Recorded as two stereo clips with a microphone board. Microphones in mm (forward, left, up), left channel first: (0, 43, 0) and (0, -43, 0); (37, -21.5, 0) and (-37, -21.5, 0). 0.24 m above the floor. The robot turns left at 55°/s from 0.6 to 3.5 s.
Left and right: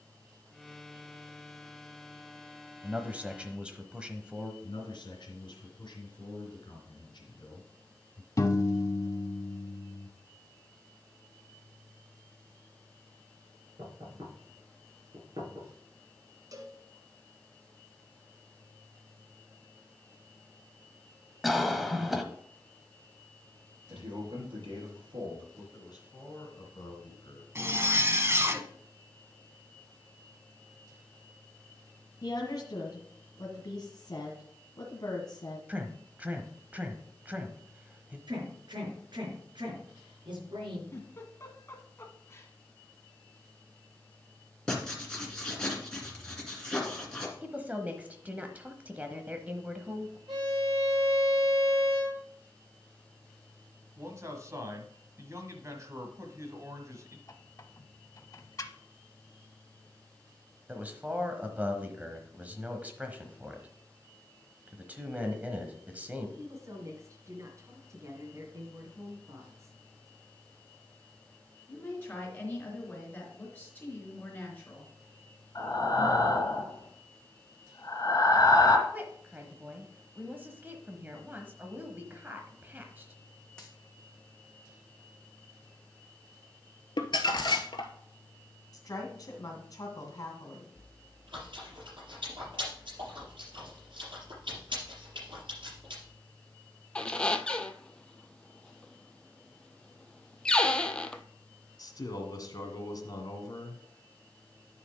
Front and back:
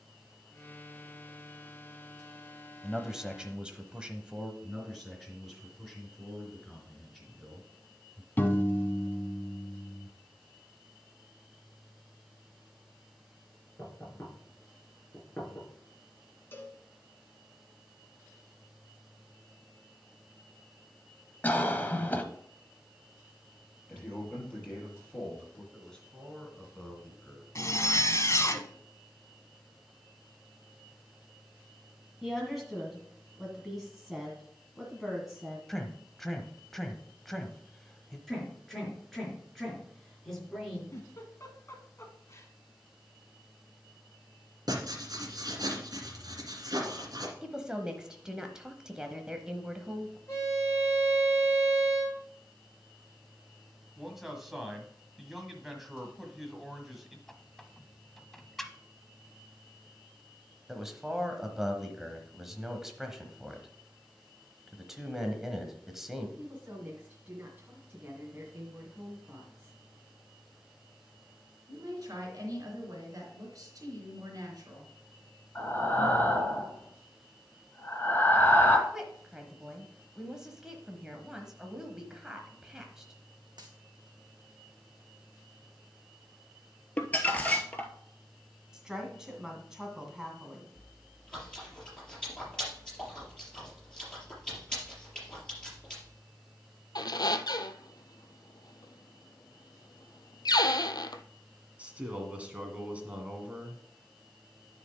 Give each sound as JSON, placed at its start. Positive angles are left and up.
{"t": 2.8, "sound": "a man speaking", "azimuth_deg": -100, "distance_m": 0.9}
{"t": 4.6, "sound": "a man speaking", "azimuth_deg": 95, "distance_m": 3.5}
{"t": 8.4, "sound": "a piano", "azimuth_deg": 55, "distance_m": 0.8}
{"t": 13.8, "sound": "knocking", "azimuth_deg": -70, "distance_m": 3.5}
{"t": 16.5, "sound": "a cowbell", "azimuth_deg": -55, "distance_m": 1.3}
{"t": 21.4, "sound": "a cough", "azimuth_deg": -5, "distance_m": 1.0}
{"t": 23.9, "sound": "a man speaking", "azimuth_deg": -75, "distance_m": 5.0}
{"t": 25.7, "sound": "a man speaking", "azimuth_deg": 80, "distance_m": 3.0}
{"t": 27.6, "sound": "a zipper", "azimuth_deg": -40, "distance_m": 0.6}
{"t": 32.2, "sound": "a woman speaking", "azimuth_deg": 90, "distance_m": 1.7}
{"t": 35.7, "sound": "a man speaking", "azimuth_deg": -80, "distance_m": 0.9}
{"t": 38.3, "sound": "a man speaking", "azimuth_deg": -85, "distance_m": 4.0}
{"t": 40.9, "sound": "a giggle", "azimuth_deg": 40, "distance_m": 1.3}
{"t": 44.7, "sound": "writing", "azimuth_deg": 170, "distance_m": 2.5}
{"t": 47.4, "sound": "a woman speaking", "azimuth_deg": -120, "distance_m": 0.9}
{"t": 50.3, "sound": "a violin", "azimuth_deg": -55, "distance_m": 2.5}
{"t": 54.0, "sound": "a man speaking", "azimuth_deg": -95, "distance_m": 1.4}
{"t": 57.3, "sound": "a squeak", "azimuth_deg": 85, "distance_m": 0.6}
{"t": 60.7, "sound": "a man speaking", "azimuth_deg": -105, "distance_m": 1.2}
{"t": 66.4, "sound": "a woman speaking", "azimuth_deg": -125, "distance_m": 1.9}
{"t": 71.7, "sound": "a woman speaking", "azimuth_deg": 150, "distance_m": 3.5}
{"t": 75.5, "sound": "breathing", "azimuth_deg": 60, "distance_m": 2.0}
{"t": 78.9, "sound": "a woman speaking", "azimuth_deg": -110, "distance_m": 1.0}
{"t": 83.6, "sound": "a dropped coin", "azimuth_deg": 170, "distance_m": 1.9}
{"t": 87.0, "sound": "crumpling", "azimuth_deg": 65, "distance_m": 1.0}
{"t": 88.7, "sound": "a woman speaking", "azimuth_deg": 100, "distance_m": 2.0}
{"t": 90.8, "sound": "chewing", "azimuth_deg": -80, "distance_m": 4.5}
{"t": 97.0, "sound": "a squeak", "azimuth_deg": 10, "distance_m": 0.5}
{"t": 101.8, "sound": "a man speaking", "azimuth_deg": 110, "distance_m": 1.8}